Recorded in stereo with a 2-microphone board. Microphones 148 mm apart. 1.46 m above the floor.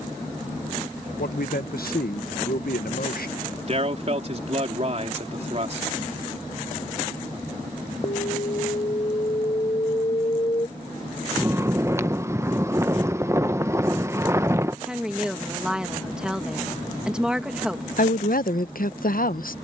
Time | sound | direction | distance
1.2 | a man speaking | 85° left | ?
3.6 | a man speaking | 45° right (ahead or behind) | ?
8.0 | an alarm | 35° left (ahead or behind) | ?
11.4 | snoring | 20° right (ahead or behind) | ?
14.8 | a woman speaking | 5° right (ahead or behind) | ?
18.0 | a woman speaking | 70° left (ahead or behind) | ?